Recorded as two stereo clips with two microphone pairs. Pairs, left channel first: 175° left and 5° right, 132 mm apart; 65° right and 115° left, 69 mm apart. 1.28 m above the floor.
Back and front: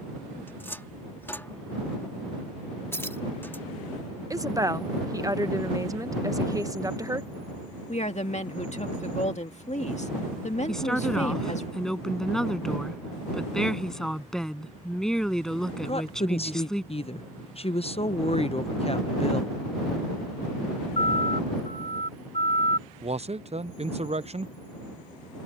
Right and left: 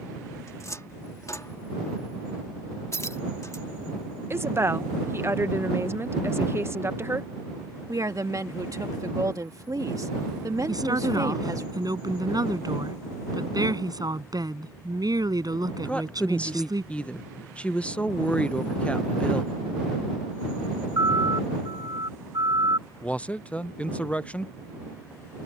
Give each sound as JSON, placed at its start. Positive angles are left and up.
{"t": 0.5, "sound": "a cupboard door", "azimuth_deg": -110}
{"t": 2.9, "sound": "keys jangling", "azimuth_deg": -110}
{"t": 4.3, "sound": "a woman speaking", "azimuth_deg": 60}
{"t": 7.9, "sound": "a woman speaking", "azimuth_deg": 145}
{"t": 10.7, "sound": "a woman speaking", "azimuth_deg": 90}
{"t": 15.8, "sound": "a woman speaking", "azimuth_deg": -140}
{"t": 21.0, "sound": "a siren", "azimuth_deg": 140}
{"t": 23.0, "sound": "a man speaking", "azimuth_deg": 5}